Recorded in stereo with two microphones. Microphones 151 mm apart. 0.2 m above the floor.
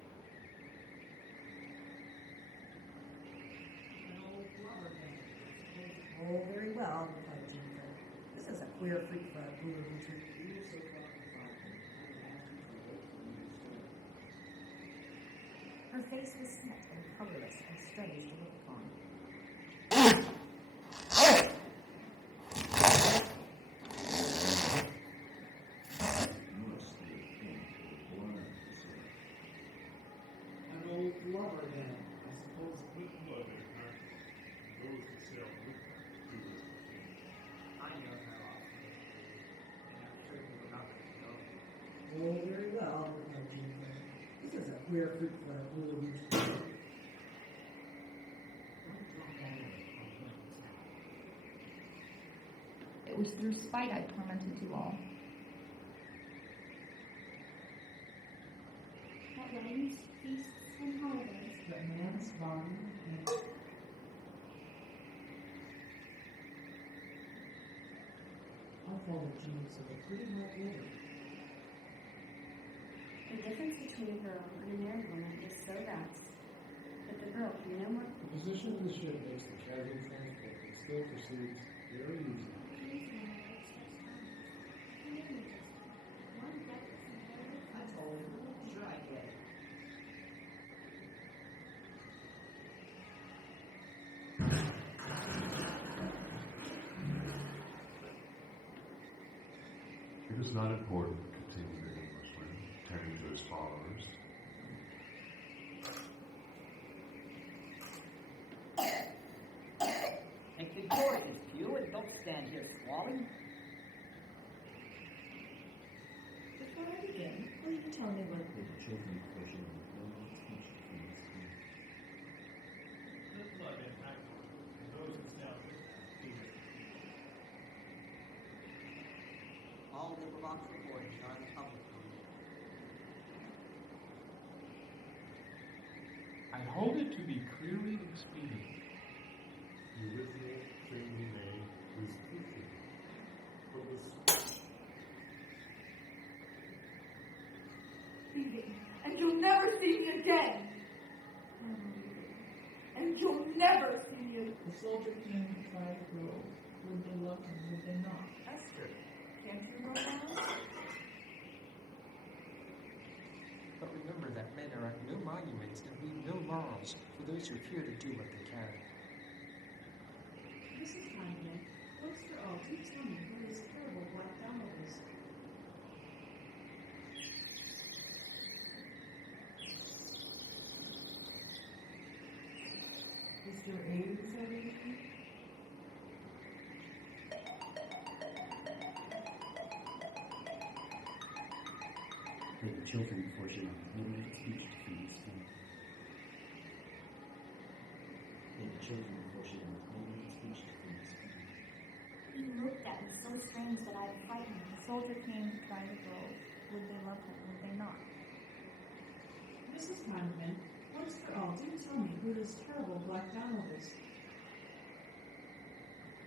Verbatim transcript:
Oh, very well, replied Jennifer. This is a queer freak for a brewer retreat. Her face was set and colorless and strange to look upon. An old lover, then. I suppose good lovers aren't those who sell woodwork. I know how often it is, and I'm sure you will not let go. Oh, very well, replied Jennifer. This is a queer fruit for a brewer retreat. It was through spite I tormented you all. At weddings, feasts, and holidays. But man's bond and I'll follow Jeans of a pretty hard woman. The difference between a girl and a married woman is so vast that the girl can no more. The position of the ship makes the casual transport and still proceeds very easy. It is not important, continued the Englishman, turning to his followers. Take your horses, Hugh, and don't stand here squalling. Before I begin, will you tell me what the children portion of the film is teach from this school? Good blood and high blood, and those who sell it as feeders. All Librivox recordings are in the public domain. I hold it to be clearly expedient. The original thing we made was fruitful, but was leave it, and you'll never see me again. And you'll never see me again. The soldier can try to grow with the love and with the not. Esther. Can't you go now? But remember that men are at no monuments and leave no laurels for those who fear to do what they can. Missus Hindman, once for all, please tell me who this terrible black fellow is. Mister Ames, I mean? For the children portion of the limited speech from this film. For the children portion of the limited speech from this film. He looked at me so strange that I was frightened. The soldier came to try the girl. Would they love him? Would they not? Missus Hindman, once for all, do tell me who this terrible black Donald is.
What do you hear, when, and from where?
4.0 s a woman speaking: 10° right (ahead or behind), 5 m
6.1 s a woman speaking: 20° right (ahead or behind), 1.3 m
10.3 s a man speaking: 45° right (ahead or behind), 3.5 m
15.9 s a woman speaking: 20° right (ahead or behind), 1.2 m
19.9 s a zipper: 5° left (ahead or behind), 0.6 m
26.4 s a man speaking: 50° right (ahead or behind), 3 m
30.7 s a woman speaking: 60° right (ahead or behind), 4 m
32.9 s a man speaking: 60° right (ahead or behind), 3 m
37.8 s a man speaking: 10° right (ahead or behind), 2.5 m
42.0 s a woman speaking: 60° right (ahead or behind), 3.5 m
46.3 s a door slam: 45° right (ahead or behind), 3 m
48.8 s a man speaking: 25° right (ahead or behind), 2.5 m
53.1 s a woman speaking: 10° right (ahead or behind), 1.0 m
59.4 s a woman speaking: 10° right (ahead or behind), 3.5 m
61.7 s a woman speaking: 45° right (ahead or behind), 2.5 m
63.3 s a bell: 25° right (ahead or behind), 1.5 m
68.8 s a woman speaking: 55° right (ahead or behind), 2.5 m
73.3 s a woman speaking: 10° left (ahead or behind), 1.1 m
78.2 s a man speaking: 40° right (ahead or behind), 2 m
82.6 s a woman speaking: 5° right (ahead or behind), 1.7 m
87.7 s a man speaking: 25° right (ahead or behind), 2.5 m
94.4 s crushing: 10° left (ahead or behind), 2.5 m
100.3 s a man speaking: 10° left (ahead or behind), 1.3 m
104.4 s a camera shutter: 20° right (ahead or behind), 2.5 m
108.8 s a cough: 5° left (ahead or behind), 1.5 m
110.6 s a man speaking: 10° left (ahead or behind), 1.1 m
116.6 s a woman speaking: 45° right (ahead or behind), 1.9 m
118.5 s a man speaking: 10° left (ahead or behind), 2.5 m
123.3 s a man speaking: 20° right (ahead or behind), 4.5 m
129.9 s a man speaking: 5° right (ahead or behind), 1.6 m
136.5 s a man speaking: 5° right (ahead or behind), 1.4 m
139.9 s a man speaking: 25° left (ahead or behind), 1.1 m
144.3 s breaking glass: 45° left (ahead or behind), 1.0 m
148.3 s a shout: 15° right (ahead or behind), 1.8 m
154.6 s a woman speaking: 5° right (ahead or behind), 5 m
158.5 s a woman speaking: 15° left (ahead or behind), 1.6 m
159.8 s dishes clattering: 15° right (ahead or behind), 3.5 m
163.8 s a man speaking: 5° left (ahead or behind), 1.1 m
170.7 s a woman speaking: 60° right (ahead or behind), 2.5 m
177.1 s a bird: 10° right (ahead or behind), 3.5 m
183.4 s a woman speaking: 20° left (ahead or behind), 3 m
187.3 s a ringtone: centre (ahead or behind), 1.9 m
192.6 s a man speaking: 15° right (ahead or behind), 1.8 m
198.6 s a man speaking: 50° right (ahead or behind), 3 m
202.3 s a woman speaking: 10° left (ahead or behind), 1.9 m
204.7 s a woman speaking: 15° right (ahead or behind), 1.1 m
209.7 s a woman speaking: 65° right (ahead or behind), 3.5 m